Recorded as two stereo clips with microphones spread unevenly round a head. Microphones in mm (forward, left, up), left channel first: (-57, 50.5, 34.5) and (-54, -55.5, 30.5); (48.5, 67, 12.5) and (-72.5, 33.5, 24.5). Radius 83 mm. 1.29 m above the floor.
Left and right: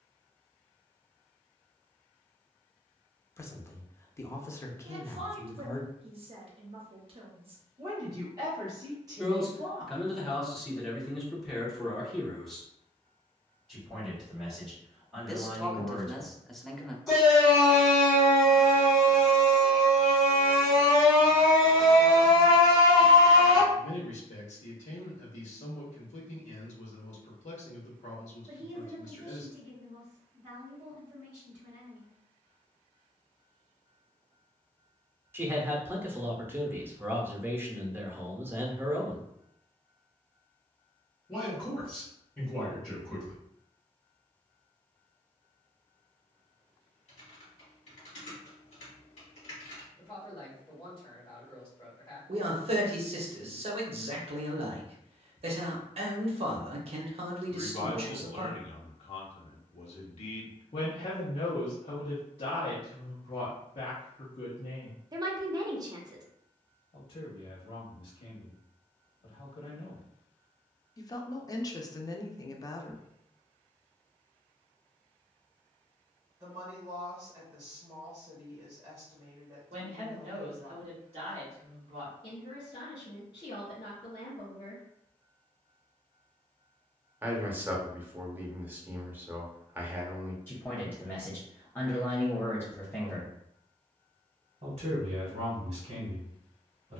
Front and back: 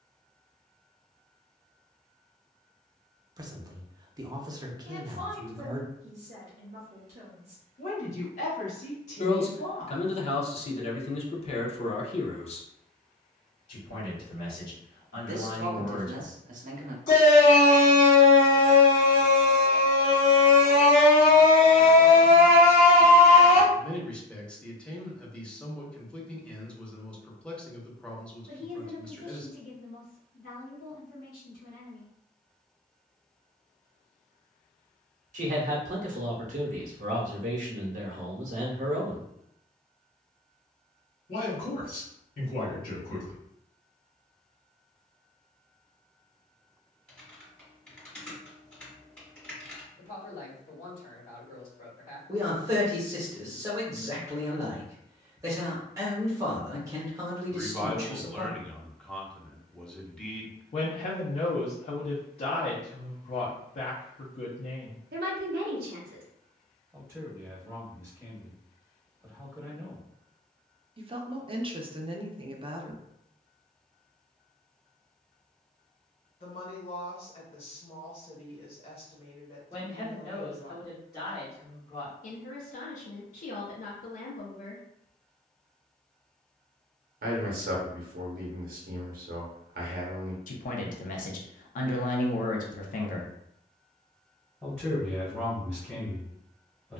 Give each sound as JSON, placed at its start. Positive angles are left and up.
{"t": 3.4, "sound": "a man speaking", "azimuth_deg": 145, "distance_m": 0.6}
{"t": 4.8, "sound": "a woman speaking", "azimuth_deg": -120, "distance_m": 0.7}
{"t": 7.8, "sound": "a woman speaking", "azimuth_deg": -25, "distance_m": 0.9}
{"t": 9.2, "sound": "a man speaking", "azimuth_deg": 5, "distance_m": 0.6}
{"t": 13.7, "sound": "a man speaking", "azimuth_deg": 5, "distance_m": 1.4}
{"t": 15.3, "sound": "a man speaking", "azimuth_deg": 180, "distance_m": 0.7}
{"t": 17.1, "sound": "a shout", "azimuth_deg": 5, "distance_m": 1.4}
{"t": 23.7, "sound": "a man speaking", "azimuth_deg": 100, "distance_m": 0.8}
{"t": 28.5, "sound": "a woman speaking", "azimuth_deg": -20, "distance_m": 1.0}
{"t": 35.3, "sound": "a man speaking", "azimuth_deg": -155, "distance_m": 0.8}
{"t": 41.3, "sound": "a man speaking", "azimuth_deg": 15, "distance_m": 1.5}
{"t": 47.1, "sound": "typing on a keyboard", "azimuth_deg": 100, "distance_m": 1.3}
{"t": 50.0, "sound": "a man speaking", "azimuth_deg": 10, "distance_m": 1.3}
{"t": 52.3, "sound": "a man speaking", "azimuth_deg": -95, "distance_m": 0.8}
{"t": 57.5, "sound": "a man speaking", "azimuth_deg": 95, "distance_m": 0.8}
{"t": 60.7, "sound": "a man speaking", "azimuth_deg": 45, "distance_m": 0.7}
{"t": 65.1, "sound": "a woman speaking", "azimuth_deg": -145, "distance_m": 0.6}
{"t": 66.9, "sound": "a man speaking", "azimuth_deg": 115, "distance_m": 0.9}
{"t": 71.0, "sound": "a woman speaking", "azimuth_deg": 145, "distance_m": 0.6}
{"t": 76.4, "sound": "a woman speaking", "azimuth_deg": -25, "distance_m": 1.0}
{"t": 79.7, "sound": "a man speaking", "azimuth_deg": -55, "distance_m": 1.1}
{"t": 82.2, "sound": "a woman speaking", "azimuth_deg": 35, "distance_m": 0.6}
{"t": 87.2, "sound": "a man speaking", "azimuth_deg": -160, "distance_m": 0.8}
{"t": 90.5, "sound": "a man speaking", "azimuth_deg": 15, "distance_m": 0.6}
{"t": 94.6, "sound": "a man speaking", "azimuth_deg": -55, "distance_m": 1.3}